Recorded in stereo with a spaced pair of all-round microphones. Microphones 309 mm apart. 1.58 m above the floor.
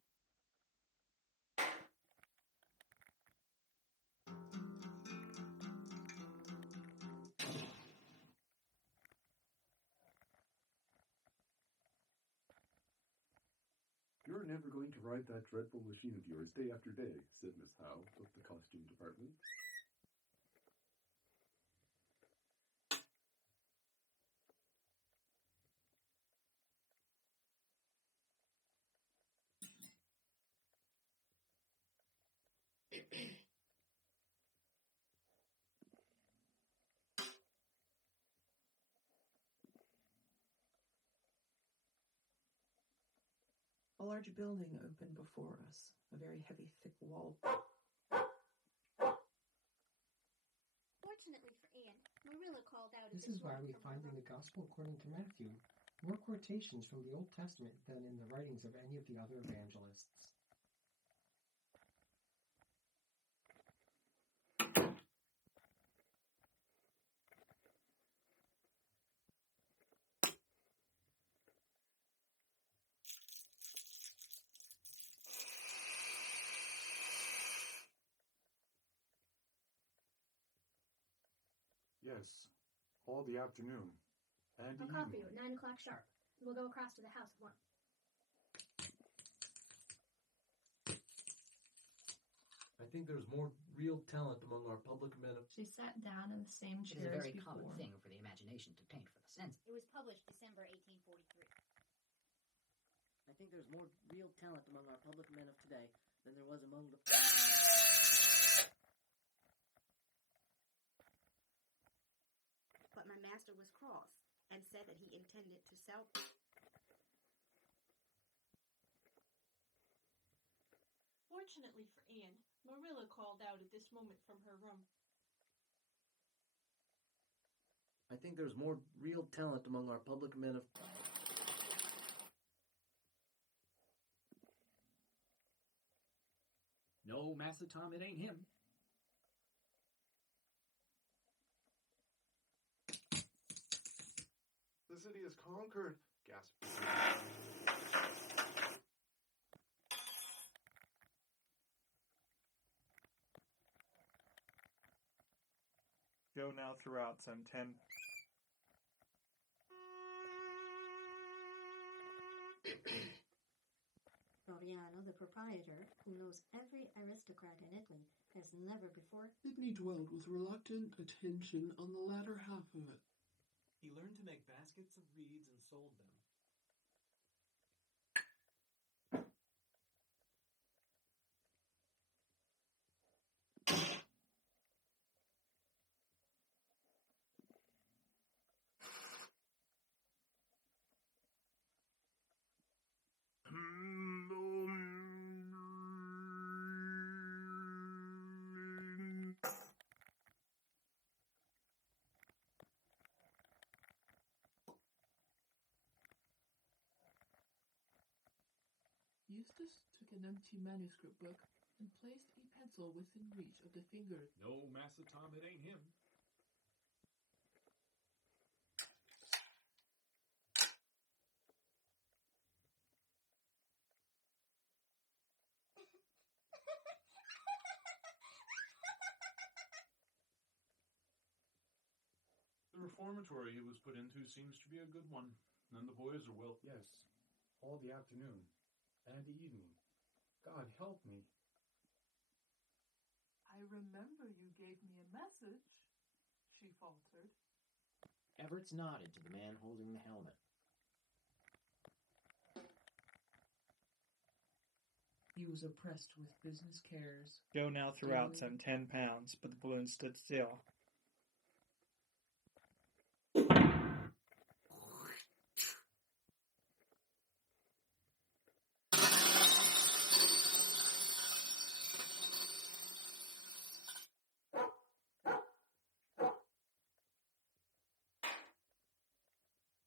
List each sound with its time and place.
1.6 s a clap: 25° right (ahead or behind), 0.6 m
4.3 s a guitar: 70° left (ahead or behind), 0.7 m
7.4 s an explosion: 25° left (ahead or behind), 1.8 m
14.3 s a man speaking: 5° left (ahead or behind), 1.4 m
19.4 s a squeak: 30° right (ahead or behind), 1.0 m
22.9 s a snare drum: 20° right (ahead or behind), 1.4 m
29.6 s a clunk: 15° left (ahead or behind), 1.2 m
32.9 s a cough: 25° right (ahead or behind), 0.7 m
37.2 s a snare drum: 40° right (ahead or behind), 1.1 m
44.0 s a woman speaking: 5° left (ahead or behind), 1.9 m
47.4 s a dog barking: centre (ahead or behind), 1.5 m
51.0 s a woman speaking: 25° right (ahead or behind), 0.9 m
53.1 s a man speaking: 30° right (ahead or behind), 1.6 m
59.4 s a thud: 10° left (ahead or behind), 0.9 m
64.6 s a door slam: 5° right (ahead or behind), 0.7 m
70.2 s breaking glass: 25° right (ahead or behind), 0.7 m
73.0 s crumpling: 20° right (ahead or behind), 1.0 m
75.3 s a hiss: 10° left (ahead or behind), 2 m
82.0 s a man speaking: 10° left (ahead or behind), 1.2 m
84.8 s a woman speaking: 35° right (ahead or behind), 1.1 m
88.5 s chewing: 55° left (ahead or behind), 1.0 m
92.8 s a man speaking: 45° left (ahead or behind), 1.1 m
95.5 s a woman speaking: 40° left (ahead or behind), 1.3 m
96.9 s a man speaking: centre (ahead or behind), 1.9 m
99.7 s a woman speaking: 20° right (ahead or behind), 1.5 m
103.3 s a man speaking: 40° left (ahead or behind), 0.7 m
107.1 s a drill: 35° left (ahead or behind), 1.0 m
113.0 s a woman speaking: 45° right (ahead or behind), 0.7 m
116.2 s a snare drum: 50° left (ahead or behind), 0.6 m
121.3 s a woman speaking: 20° right (ahead or behind), 1.7 m
128.1 s a man speaking: 45° right (ahead or behind), 0.7 m
130.8 s a bird: 15° right (ahead or behind), 0.5 m
137.0 s a man speaking: 55° left (ahead or behind), 1.1 m
142.9 s chewing: 30° left (ahead or behind), 1.9 m
144.9 s a man speaking: centre (ahead or behind), 1.9 m
146.6 s a crack: 25° left (ahead or behind), 0.7 m
149.9 s cutlery clinking: 20° left (ahead or behind), 0.7 m
156.3 s a man speaking: 10° left (ahead or behind), 0.6 m
157.9 s a squeak: 10° right (ahead or behind), 2.5 m
159.7 s a violin: 10° right (ahead or behind), 0.8 m
162.6 s a cough: 10° left (ahead or behind), 1.8 m
164.5 s a woman speaking: 65° left (ahead or behind), 0.9 m
169.4 s a woman speaking: 40° left (ahead or behind), 0.9 m
173.8 s a man speaking: 20° right (ahead or behind), 1.6 m
178.2 s tapping: 25° right (ahead or behind), 2.5 m
183.7 s an explosion: 25° right (ahead or behind), 0.8 m
188.8 s a gunshot: 25° left (ahead or behind), 1.7 m
193.4 s singing: 55° left (ahead or behind), 0.5 m
199.4 s keys jangling: 10° left (ahead or behind), 0.6 m
204.7 s a pop: 20° right (ahead or behind), 2.0 m
209.3 s a woman speaking: 30° right (ahead or behind), 1.5 m
214.4 s a man speaking: 50° right (ahead or behind), 0.8 m
218.8 s a camera shutter: 50° right (ahead or behind), 0.9 m
225.8 s laughter: 15° right (ahead or behind), 2 m
232.7 s a man speaking: 5° left (ahead or behind), 2 m
236.6 s a man speaking: 15° right (ahead or behind), 2.0 m
243.4 s a woman speaking: 5° right (ahead or behind), 2 m
248.4 s a man speaking: 25° left (ahead or behind), 0.8 m
252.6 s a snare drum: 15° left (ahead or behind), 1.3 m
255.4 s a woman speaking: 25° left (ahead or behind), 1.8 m
257.5 s a man speaking: 25° right (ahead or behind), 0.5 m
263.4 s breaking glass: 20° right (ahead or behind), 0.7 m
264.7 s throat clearing: 50° left (ahead or behind), 0.7 m
268.9 s dishes clattering: 15° right (ahead or behind), 0.8 m
274.5 s a dog barking: 30° left (ahead or behind), 1.1 m
278.2 s a clap: 20° left (ahead or behind), 2.5 m